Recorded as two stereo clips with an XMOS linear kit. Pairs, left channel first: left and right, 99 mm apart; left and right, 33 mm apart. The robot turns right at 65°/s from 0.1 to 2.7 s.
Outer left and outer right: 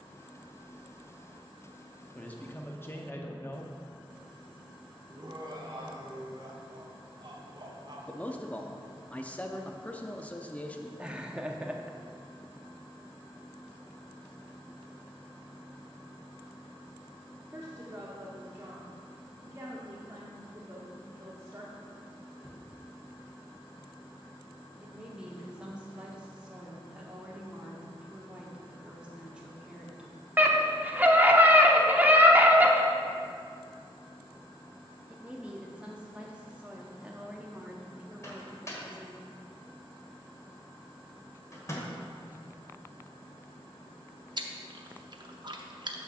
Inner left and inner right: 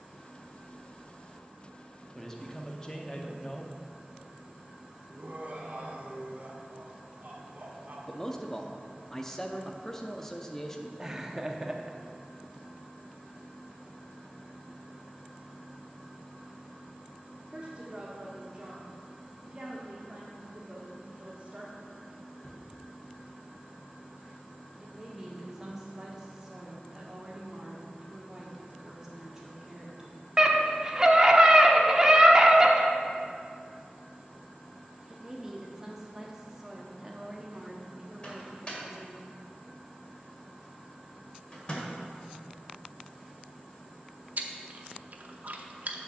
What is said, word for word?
What has become of Jane, I don't know. But most of all, I sever a personal association with her. First to draw the Brother John, gallantly climbed the boat until it started. It may be that some slightest soil had already marred the pure white of the girl's natural character. It may be that some slightest soil had already marred the pure white of the girl's natural character.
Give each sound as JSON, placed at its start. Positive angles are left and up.
{"t": 2.1, "sound": "a man speaking", "side_deg": 15, "distance_m": 0.7}
{"t": 5.1, "sound": "laughter", "side_deg": -45, "distance_m": 1.5}
{"t": 8.1, "sound": "a man speaking", "side_deg": 15, "distance_m": 0.5}
{"t": 11.0, "sound": "laughter", "side_deg": -10, "distance_m": 0.7}
{"t": 17.5, "sound": "a woman speaking", "side_deg": -30, "distance_m": 1.2}
{"t": 22.4, "sound": "a cupboard door", "side_deg": 55, "distance_m": 2.5}
{"t": 24.8, "sound": "a woman speaking", "side_deg": -10, "distance_m": 1.7}
{"t": 30.4, "sound": "a scream", "side_deg": -15, "distance_m": 1.0}
{"t": 35.1, "sound": "a woman speaking", "side_deg": -10, "distance_m": 0.6}
{"t": 38.2, "sound": "a microwave", "side_deg": 30, "distance_m": 1.7}
{"t": 44.4, "sound": "chewing", "side_deg": -50, "distance_m": 0.7}